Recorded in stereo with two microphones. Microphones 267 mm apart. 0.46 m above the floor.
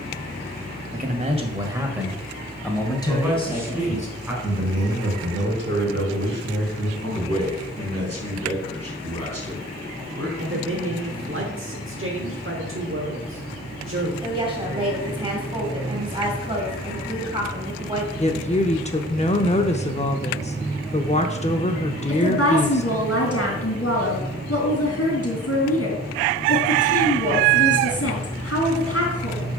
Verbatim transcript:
I can imagine what happened. A momentary psychosis. Happened in the morning of the military revolutionary commission away in that three deckers you lasted. Have there been any flights exchanged by the two worlds? Sure. Ilyasha lay with his hands folded and his eyes closed in the blue coffin with the white. Yet Beauty took no notice of all this, but watched over her dear If the bison will lie down and wallow, what will the herd do for a leader? If the king wolf lose the scent, how will the pack hold it?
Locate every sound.
0.9 s a man speaking: 35° right (ahead or behind), 1.8 m; by 4.1 s 30° left (ahead or behind), 3 m
3.1 s a man speaking: 10° right (ahead or behind), 2.5 m
4.4 s a man speaking: 45° right (ahead or behind), 2.5 m
7.0 s a man speaking: 65° right (ahead or behind), 4 m
10.4 s a man speaking: 50° right (ahead or behind), 1.1 m
14.2 s a woman speaking: 20° right (ahead or behind), 3 m
18.2 s a woman speaking: 25° left (ahead or behind), 0.7 m
22.1 s a woman speaking: 55° left (ahead or behind), 3.5 m